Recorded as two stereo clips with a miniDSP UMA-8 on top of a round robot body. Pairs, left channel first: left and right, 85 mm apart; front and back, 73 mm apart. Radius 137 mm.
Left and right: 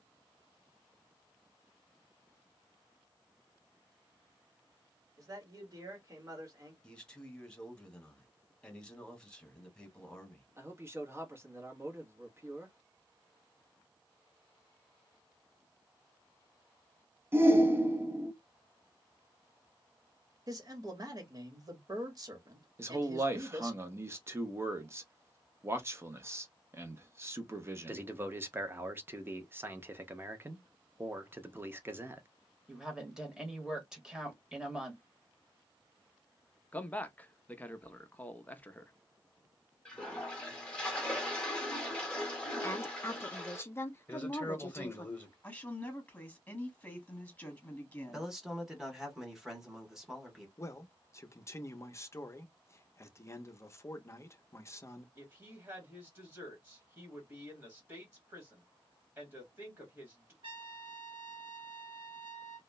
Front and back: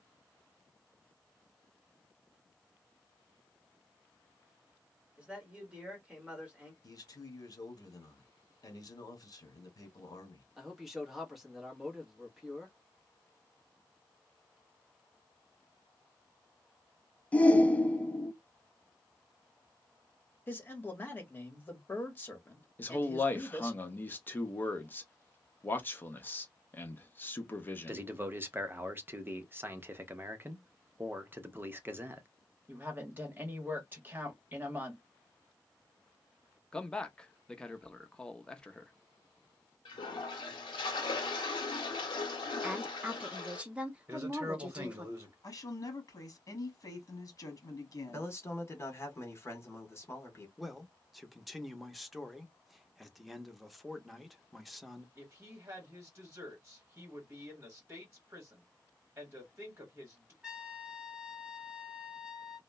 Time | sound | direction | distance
5.2 | a man speaking | 110° right | 1.4 m
6.8 | a man speaking | 15° left | 1.2 m
10.6 | a man speaking | 100° right | 1.1 m
17.3 | a shout | 55° right | 0.7 m
20.5 | a man speaking | 60° right | 1.3 m
22.8 | a man speaking | 50° right | 0.8 m
27.9 | a man speaking | 135° right | 0.8 m
32.7 | a woman speaking | 165° right | 1.3 m
36.7 | a man speaking | 60° left | 0.6 m
39.9 | a toilet flushing | 10° left | 0.7 m
42.6 | a woman speaking | 120° left | 0.7 m
44.1 | a man speaking | 145° left | 1.1 m
45.4 | a woman speaking | 25° left | 1.3 m
48.1 | a man speaking | 10° right | 1.5 m
50.6 | a man speaking | 90° left | 0.7 m
55.1 | a woman speaking | 135° right | 1.6 m
60.4 | a trumpet | 100° right | 1.0 m